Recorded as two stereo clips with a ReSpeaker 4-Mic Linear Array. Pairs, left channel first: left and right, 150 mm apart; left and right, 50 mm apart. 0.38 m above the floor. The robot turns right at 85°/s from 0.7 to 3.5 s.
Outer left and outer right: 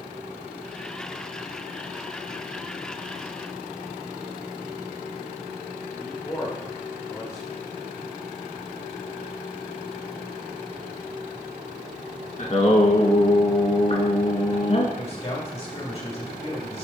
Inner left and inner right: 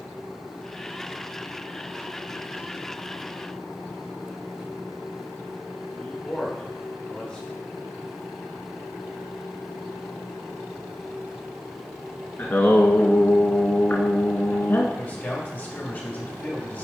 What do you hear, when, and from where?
6.0 s a man speaking: 20° left (ahead or behind), 1.2 m
12.4 s singing: 45° left (ahead or behind), 1.0 m
14.9 s a man speaking: 40° left (ahead or behind), 1.7 m